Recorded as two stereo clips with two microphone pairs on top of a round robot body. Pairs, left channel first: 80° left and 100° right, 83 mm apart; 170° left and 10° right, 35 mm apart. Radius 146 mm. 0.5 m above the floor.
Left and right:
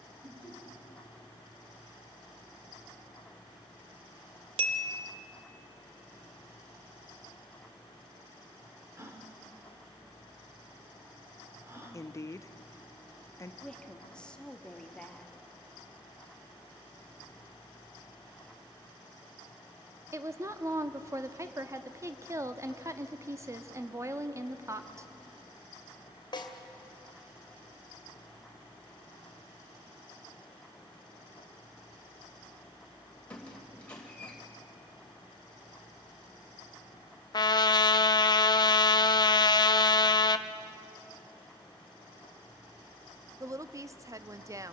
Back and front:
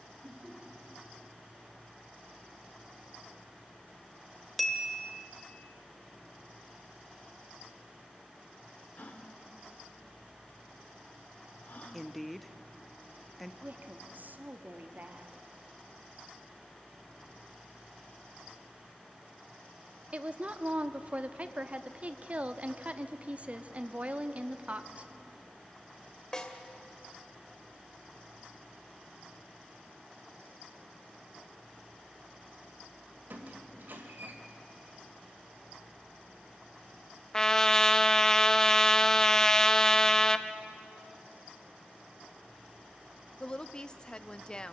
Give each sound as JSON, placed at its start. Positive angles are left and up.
{"t": 0.2, "sound": "laughter", "azimuth_deg": -70, "distance_m": 6.5}
{"t": 4.6, "sound": "a bell", "azimuth_deg": -100, "distance_m": 0.8}
{"t": 9.0, "sound": "a gasp", "azimuth_deg": -160, "distance_m": 1.9}
{"t": 11.9, "sound": "a woman speaking", "azimuth_deg": 85, "distance_m": 0.8}
{"t": 13.6, "sound": "a woman speaking", "azimuth_deg": 10, "distance_m": 1.2}
{"t": 20.1, "sound": "a woman speaking", "azimuth_deg": -45, "distance_m": 0.9}
{"t": 26.3, "sound": "a snare drum", "azimuth_deg": 105, "distance_m": 2.0}
{"t": 33.3, "sound": "a squeak", "azimuth_deg": 10, "distance_m": 2.5}
{"t": 37.3, "sound": "a trumpet", "azimuth_deg": 100, "distance_m": 0.8}
{"t": 43.4, "sound": "a woman speaking", "azimuth_deg": -140, "distance_m": 0.7}